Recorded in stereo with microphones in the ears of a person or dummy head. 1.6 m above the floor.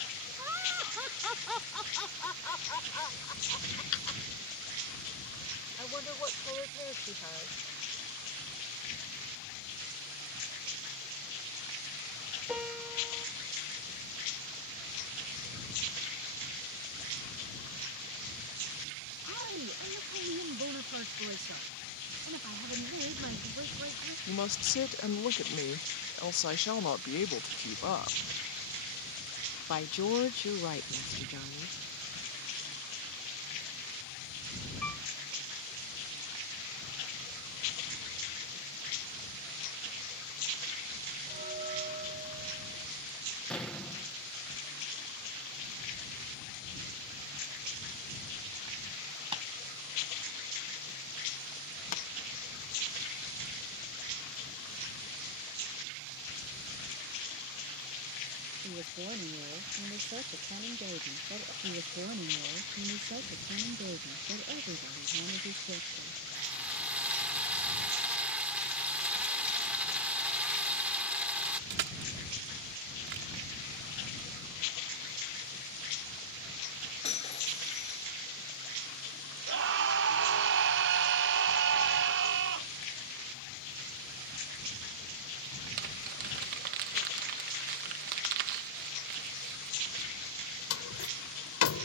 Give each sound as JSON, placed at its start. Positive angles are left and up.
{"t": 0.4, "sound": "laughter", "side_deg": -20}
{"t": 3.9, "sound": "a dropped coin", "side_deg": 80}
{"t": 5.8, "sound": "a woman speaking", "side_deg": 10}
{"t": 12.5, "sound": "a piano", "side_deg": 0}
{"t": 19.2, "sound": "a woman speaking", "side_deg": -80}
{"t": 24.3, "sound": "a woman speaking", "side_deg": 70}
{"t": 29.7, "sound": "a woman speaking", "side_deg": 80}
{"t": 34.8, "sound": "a piano", "side_deg": 5}
{"t": 41.3, "sound": "a bell", "side_deg": -40}
{"t": 43.5, "sound": "an explosion", "side_deg": 5}
{"t": 49.3, "sound": "tapping", "side_deg": -30}
{"t": 51.9, "sound": "tapping", "side_deg": 40}
{"t": 58.6, "sound": "a woman speaking", "side_deg": -35}
{"t": 61.6, "sound": "a woman speaking", "side_deg": -55}
{"t": 66.3, "sound": "a drill", "side_deg": -5}
{"t": 71.7, "sound": "crushing", "side_deg": -65}
{"t": 77.0, "sound": "breaking glass", "side_deg": 30}
{"t": 79.5, "sound": "a scream", "side_deg": -65}
{"t": 85.8, "sound": "crumpling", "side_deg": -55}
{"t": 90.7, "sound": "a door slam", "side_deg": 85}